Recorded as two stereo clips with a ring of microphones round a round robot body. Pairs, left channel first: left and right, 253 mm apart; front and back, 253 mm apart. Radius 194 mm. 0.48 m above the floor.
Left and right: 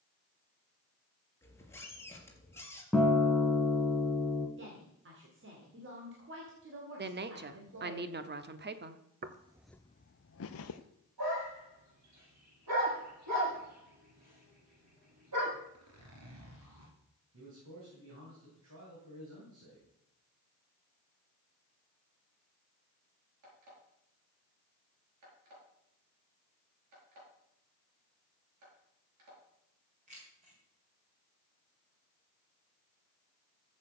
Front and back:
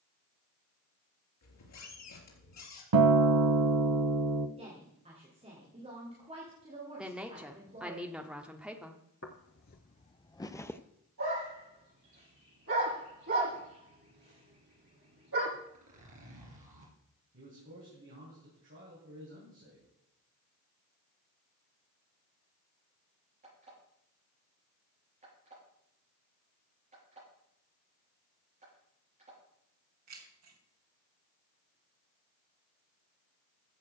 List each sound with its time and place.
1.4 s a squeak: 10° left, 3 m
2.9 s a guitar: 175° left, 0.7 m
4.6 s a woman speaking: 115° right, 2 m
7.0 s a woman speaking: 95° right, 0.9 m
9.2 s footsteps: 50° right, 0.6 m; by 10.8 s 80° left, 0.9 m
11.2 s a dog barking: 130° right, 7.5 m
15.7 s a zipper: 140° right, 2.5 m
17.3 s a man speaking: 130° right, 3.5 m
23.4 s an alarm clock: 110° right, 6 m
30.1 s keys jangling: 155° right, 2.5 m